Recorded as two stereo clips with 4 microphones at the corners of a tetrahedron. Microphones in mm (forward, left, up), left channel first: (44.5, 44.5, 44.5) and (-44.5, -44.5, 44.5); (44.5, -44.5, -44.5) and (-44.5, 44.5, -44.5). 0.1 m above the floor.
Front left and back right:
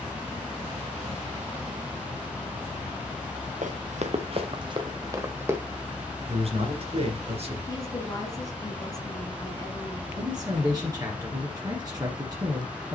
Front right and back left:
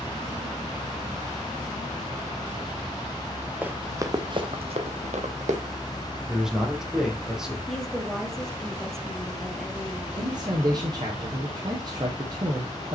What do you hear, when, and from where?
3.6 s running footsteps: 145° right, 1.3 m; by 5.6 s 150° left, 1.9 m
6.3 s a man speaking: 140° right, 2.5 m
7.7 s a woman speaking: 40° left, 1.7 m
10.2 s a man speaking: 175° left, 2 m